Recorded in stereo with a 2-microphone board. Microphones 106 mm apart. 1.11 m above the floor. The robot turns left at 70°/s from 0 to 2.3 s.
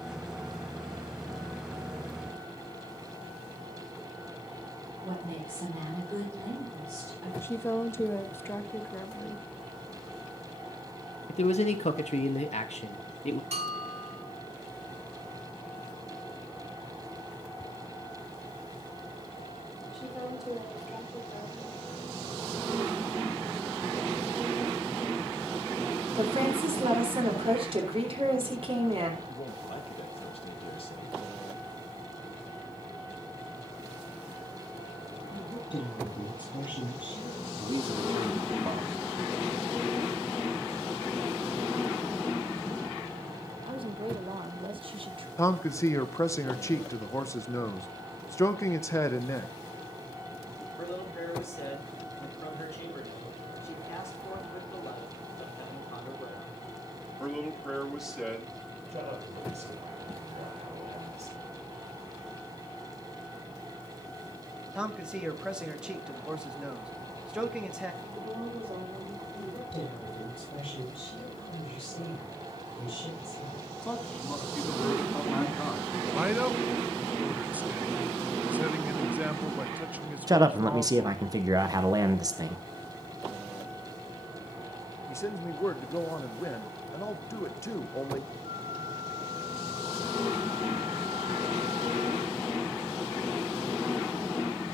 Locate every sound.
5.0 s a woman speaking: 20° right (ahead or behind), 4 m
7.4 s a woman speaking: 20° left (ahead or behind), 1.1 m
11.3 s a man speaking: 85° left, 1.0 m
13.5 s a bell: 70° right (ahead or behind), 1.2 m
19.9 s a woman speaking: 5° right (ahead or behind), 8 m
26.1 s a woman speaking: 55° right (ahead or behind), 4 m
29.3 s a man speaking: 55° left (ahead or behind), 1.4 m
35.3 s a woman speaking: 45° left (ahead or behind), 10 m
37.6 s a man speaking: 45° right (ahead or behind), 2 m
43.6 s a woman speaking: 50° right (ahead or behind), 1.4 m
45.4 s a man speaking: 25° left (ahead or behind), 0.7 m
50.8 s a man speaking: 25° left (ahead or behind), 4 m
57.2 s a man speaking: 5° right (ahead or behind), 2 m
58.9 s a man speaking: 85° right, 5 m
64.8 s a man speaking: 10° right (ahead or behind), 1.9 m
68.0 s a woman speaking: 60° right (ahead or behind), 4 m
69.3 s a woman speaking: 40° left (ahead or behind), 7 m
73.8 s a man speaking: 10° left (ahead or behind), 2.5 m
76.1 s a man speaking: 15° right (ahead or behind), 0.6 m
80.3 s a man speaking: 35° right (ahead or behind), 0.7 m
85.1 s a man speaking: 25° left (ahead or behind), 0.9 m
88.4 s a flute: 55° right (ahead or behind), 4 m